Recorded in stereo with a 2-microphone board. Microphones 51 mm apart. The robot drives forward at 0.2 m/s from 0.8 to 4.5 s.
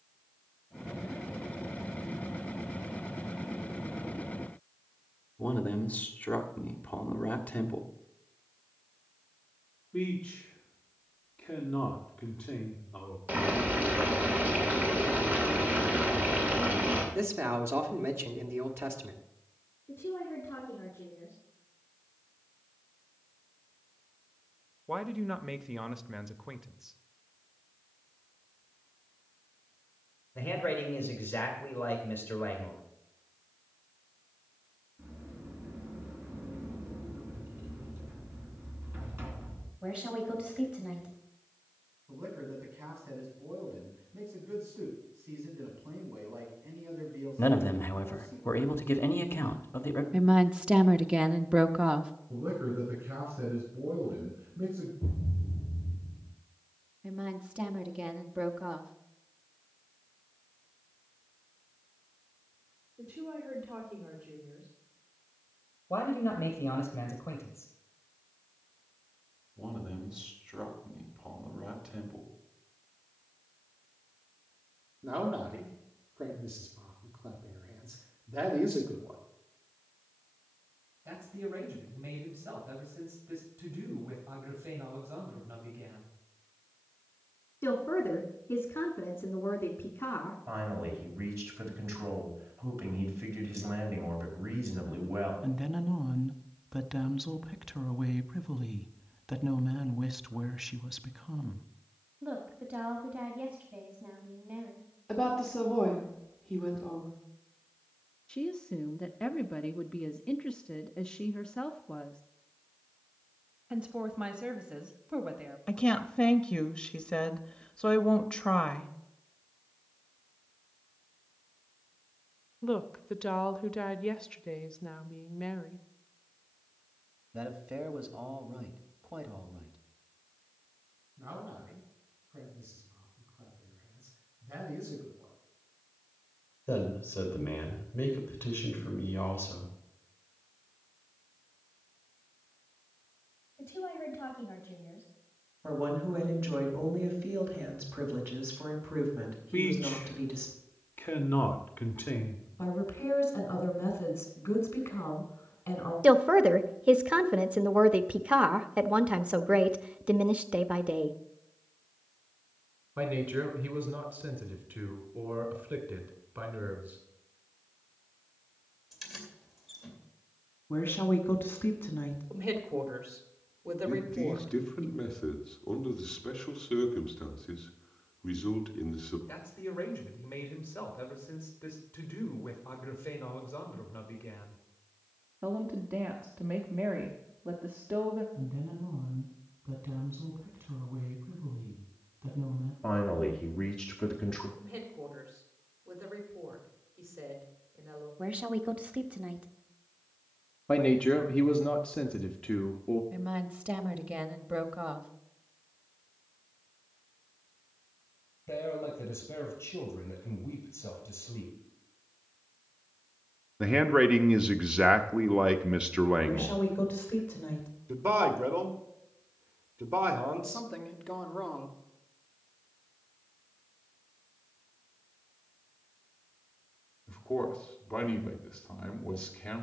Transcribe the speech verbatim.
One of them struck me upon the right temple. Speech cannot contain our feelings. This vow is often mentioned in the Old Testament. The two I heard talking are Jesus. Why did you not make the honest man's acquaintance? The handwriting is exactly like Mister Langholm. Where shall we go to sleep tonight? The liquor that the calf's head is boiled in makes a good soup, seasoned in a plain way like any other veal None of them, however, were able to give any account of the... My mind stammered again and broke off. The liquor that the calf's head is boiled in makes a... My mind stammered again and broke off. The two I heard talking are juniors. Why did you not make the honest man's acquaintance? One of them struck me upon the right temple. Now, Noddy, cried Missus Barton, clapping her hands, that is a good one. That's the arrangement he made himself ever since this to-do with Agrafena Alexandrovna began. Still further, his confidence in the worthy Picard. Finally, he reached for the control, hoping he'd figured his landing orbit reasonably well. And then anon, the damsel picked her away privily, that no man wist where she was become. Look, the doll who died yesterday is now being married. About the Savoy, he went on. She assumed that everybody would be as interested as she herself was. Henceforth my services, for what they are. I can't thank you, she said, so I won't try. Look, the doll who died yesterday is now being married. That affair was all right, quite all right. Now, Noddy, cried Missus Barton, clapping her hands, that is a good one. Then, said the man, make a petition for me also. The two I heard talking are juniors. For one who had enjoyed only a field hand's privileges for improvement, he was not to be dis- cannot contain. By repairs and other methods, goods become and are... Still further, his confidence in the worthy Picard, at one time so great, diminished day by day. By nature, he was not sensitive to or afflicted by nerves. Where shall we go to sleep tonight? From headquarters, with a report. These different methods, under the special circumstances, result in the sub... That's the arrangement he made himself ever since this to-do with Agrafena Alexandrovna began. Tell them to dance, to make merry, let the stove... And then anon, the damsel picked her away privily, that no man... Finally, he reached for the control... From headquarters, with a report, he said, in a low... Where shall we go to sleep tonight? By nature, he was not sensitive to or... My mind stammered again and broke off. They are like the despair of children that can weep itself to sleep. The handwriting is exactly like Mister Langholm. Where shall we go to sleep tonight? Goodbye, Gretel. Goodbye, Hans. Something had gone wrong. Of course, Bunny by this time was counting.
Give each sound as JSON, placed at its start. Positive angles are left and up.
{"t": 5.4, "sound": "a man speaking", "side_deg": 30, "distance_m": 1.5}
{"t": 9.9, "sound": "a man speaking", "side_deg": 25, "distance_m": 1.5}
{"t": 13.3, "sound": "boiling", "side_deg": -35, "distance_m": 2.5}
{"t": 17.1, "sound": "a man speaking", "side_deg": -60, "distance_m": 1.4}
{"t": 19.9, "sound": "a woman speaking", "side_deg": 60, "distance_m": 2.5}
{"t": 24.9, "sound": "a man speaking", "side_deg": -5, "distance_m": 0.5}
{"t": 30.4, "sound": "a man speaking", "side_deg": 40, "distance_m": 2.5}
{"t": 35.0, "sound": "a sliding door", "side_deg": -50, "distance_m": 3.0}
{"t": 39.8, "sound": "a woman speaking", "side_deg": -15, "distance_m": 4.0}
{"t": 42.1, "sound": "a man speaking", "side_deg": -80, "distance_m": 6.0}
{"t": 47.4, "sound": "a man speaking", "side_deg": 55, "distance_m": 1.0}
{"t": 50.1, "sound": "a woman speaking", "side_deg": -20, "distance_m": 0.5}
{"t": 52.3, "sound": "a man speaking", "side_deg": -60, "distance_m": 4.5}
{"t": 55.0, "sound": "a thud", "side_deg": 45, "distance_m": 1.8}
{"t": 57.0, "sound": "a woman speaking", "side_deg": -20, "distance_m": 1.1}
{"t": 63.0, "sound": "a woman speaking", "side_deg": -65, "distance_m": 2.5}
{"t": 65.9, "sound": "a man speaking", "side_deg": 70, "distance_m": 3.0}
{"t": 69.6, "sound": "a man speaking", "side_deg": -15, "distance_m": 3.0}
{"t": 75.0, "sound": "a man speaking", "side_deg": -55, "distance_m": 1.5}
{"t": 81.0, "sound": "a man speaking", "side_deg": -75, "distance_m": 5.0}
{"t": 87.6, "sound": "a woman speaking", "side_deg": 55, "distance_m": 1.8}
{"t": 90.5, "sound": "a man speaking", "side_deg": -70, "distance_m": 4.0}
{"t": 95.4, "sound": "a woman speaking", "side_deg": -5, "distance_m": 0.7}
{"t": 102.2, "sound": "a woman speaking", "side_deg": -45, "distance_m": 1.6}
{"t": 105.1, "sound": "a woman speaking", "side_deg": 5, "distance_m": 1.5}
{"t": 108.3, "sound": "a woman speaking", "side_deg": 15, "distance_m": 0.5}
{"t": 113.7, "sound": "a woman speaking", "side_deg": -25, "distance_m": 1.0}
{"t": 115.7, "sound": "a woman speaking", "side_deg": 15, "distance_m": 0.5}
{"t": 122.6, "sound": "a woman speaking", "side_deg": 15, "distance_m": 0.5}
{"t": 127.3, "sound": "a man speaking", "side_deg": -35, "distance_m": 1.2}
{"t": 131.2, "sound": "a man speaking", "side_deg": -80, "distance_m": 5.5}
{"t": 136.7, "sound": "a man speaking", "side_deg": 40, "distance_m": 3.5}
{"t": 143.6, "sound": "a woman speaking", "side_deg": 50, "distance_m": 4.0}
{"t": 145.6, "sound": "a woman speaking", "side_deg": -55, "distance_m": 4.5}
{"t": 149.5, "sound": "a man speaking", "side_deg": 45, "distance_m": 1.0}
{"t": 152.6, "sound": "a woman speaking", "side_deg": 60, "distance_m": 3.0}
{"t": 156.0, "sound": "a woman speaking", "side_deg": -25, "distance_m": 0.6}
{"t": 163.0, "sound": "a man speaking", "side_deg": -55, "distance_m": 2.0}
{"t": 168.9, "sound": "keys jangling", "side_deg": 0, "distance_m": 2.5}
{"t": 170.7, "sound": "a woman speaking", "side_deg": 50, "distance_m": 1.5}
{"t": 172.3, "sound": "a woman speaking", "side_deg": -75, "distance_m": 2.0}
{"t": 173.9, "sound": "a man speaking", "side_deg": 10, "distance_m": 1.4}
{"t": 179.3, "sound": "a man speaking", "side_deg": 40, "distance_m": 2.5}
{"t": 185.4, "sound": "a woman speaking", "side_deg": -55, "distance_m": 1.0}
{"t": 188.3, "sound": "a woman speaking", "side_deg": -65, "distance_m": 5.0}
{"t": 192.8, "sound": "a man speaking", "side_deg": 15, "distance_m": 1.2}
{"t": 194.6, "sound": "a woman speaking", "side_deg": -70, "distance_m": 3.0}
{"t": 198.2, "sound": "a woman speaking", "side_deg": -30, "distance_m": 0.8}
{"t": 200.7, "sound": "a man speaking", "side_deg": 20, "distance_m": 0.7}
{"t": 203.1, "sound": "a woman speaking", "side_deg": -30, "distance_m": 0.9}
{"t": 208.5, "sound": "a man speaking", "side_deg": 65, "distance_m": 4.0}
{"t": 213.6, "sound": "a man speaking", "side_deg": -20, "distance_m": 0.5}
{"t": 216.2, "sound": "a woman speaking", "side_deg": 35, "distance_m": 3.0}
{"t": 217.9, "sound": "a man speaking", "side_deg": -60, "distance_m": 1.4}
{"t": 220.3, "sound": "a woman speaking", "side_deg": 10, "distance_m": 1.5}
{"t": 227.1, "sound": "a man speaking", "side_deg": 20, "distance_m": 2.0}